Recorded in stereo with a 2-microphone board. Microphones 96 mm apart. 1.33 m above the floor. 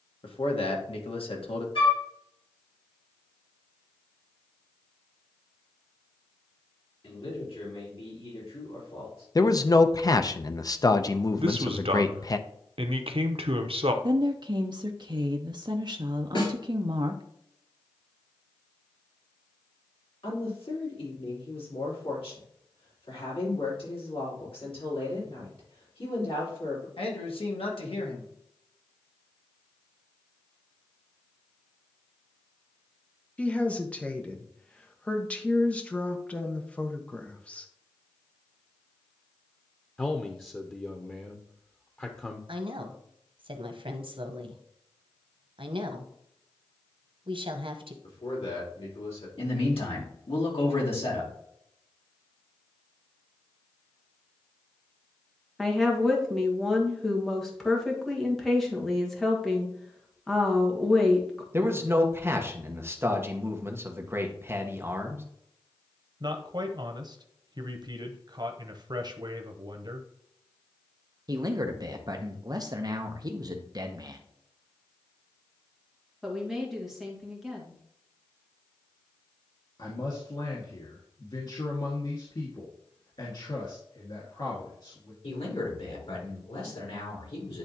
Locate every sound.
0.2 s a man speaking: 75° left (ahead or behind), 1.4 m
1.8 s a flute: 65° left (ahead or behind), 2.0 m
7.0 s a man speaking: 80° left, 4 m
9.3 s a man speaking: 40° left (ahead or behind), 0.6 m
11.4 s a man speaking: 70° right (ahead or behind), 0.8 m
14.0 s a woman speaking: 50° right (ahead or behind), 0.5 m
16.4 s a snare drum: 60° left (ahead or behind), 2.5 m
20.2 s a woman speaking: 70° left (ahead or behind), 3.5 m
27.0 s a man speaking: 70° left (ahead or behind), 1.7 m
33.4 s a woman speaking: 15° left (ahead or behind), 0.9 m
40.0 s a man speaking: 15° left (ahead or behind), 0.6 m
42.5 s a woman speaking: 65° right (ahead or behind), 1.0 m
48.0 s a man speaking: 85° left, 3.5 m
49.4 s a man speaking: 75° left (ahead or behind), 2.5 m
55.6 s a woman speaking: 5° left (ahead or behind), 1.6 m
61.5 s a man speaking: 25° right (ahead or behind), 1.1 m
66.2 s a man speaking: 45° right (ahead or behind), 0.7 m
71.3 s a man speaking: 40° right (ahead or behind), 0.8 m
76.2 s a woman speaking: centre (ahead or behind), 2 m
79.8 s a man speaking: 55° left (ahead or behind), 1.7 m
85.2 s a man speaking: 90° left, 3.5 m